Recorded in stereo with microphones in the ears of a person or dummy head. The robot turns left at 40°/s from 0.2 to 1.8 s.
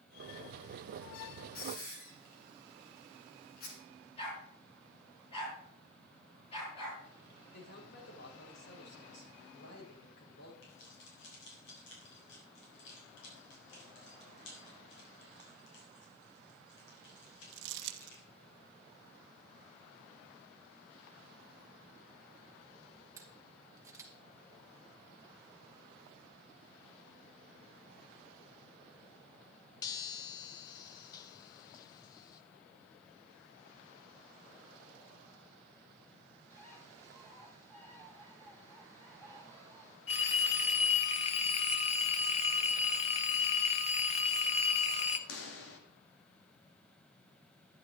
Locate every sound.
1.6 s a hiss: 50° left (ahead or behind), 3 m; by 3.8 s 60° left (ahead or behind), 3 m
4.2 s a dog barking: 40° left (ahead or behind), 8 m
7.5 s a man speaking: 65° left (ahead or behind), 4 m
10.6 s keys jangling: 75° left (ahead or behind), 6 m
17.5 s crumpling: 70° right (ahead or behind), 0.8 m
23.2 s a camera shutter: 15° right (ahead or behind), 1.7 m
29.8 s a chime: 25° left (ahead or behind), 0.8 m
36.5 s a bird: 20° left (ahead or behind), 4.5 m
40.1 s a phone ringing: 35° left (ahead or behind), 0.7 m
45.3 s a pop: 75° left (ahead or behind), 1.9 m